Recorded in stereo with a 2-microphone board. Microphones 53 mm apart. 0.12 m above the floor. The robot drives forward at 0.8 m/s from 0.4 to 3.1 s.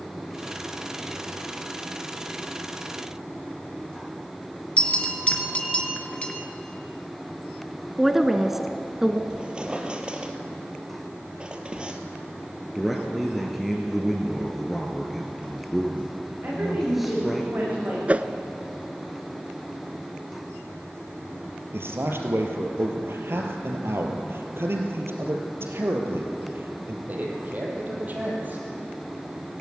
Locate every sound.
4.8 s a bell: 25° left (ahead or behind), 2 m
8.0 s a woman speaking: 5° right (ahead or behind), 1.1 m
9.3 s a squeak: 20° right (ahead or behind), 1.7 m
12.8 s a man speaking: 5° right (ahead or behind), 2.0 m
16.4 s a woman speaking: 40° right (ahead or behind), 8.5 m
18.1 s a whoosh: 30° right (ahead or behind), 0.6 m
21.7 s a man speaking: 55° right (ahead or behind), 3 m
27.1 s a man speaking: 40° right (ahead or behind), 4.5 m